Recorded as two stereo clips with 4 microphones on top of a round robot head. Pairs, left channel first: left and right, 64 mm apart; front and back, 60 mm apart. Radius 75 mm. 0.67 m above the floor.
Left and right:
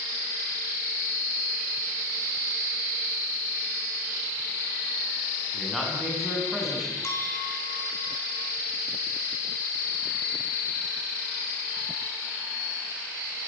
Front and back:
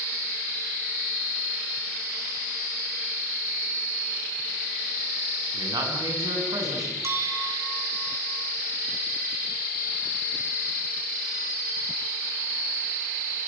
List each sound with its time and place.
5.5 s a man speaking: straight behind, 7.5 m; by 6.9 s 170° right, 8 m
7.0 s a clink: 145° left, 6.5 m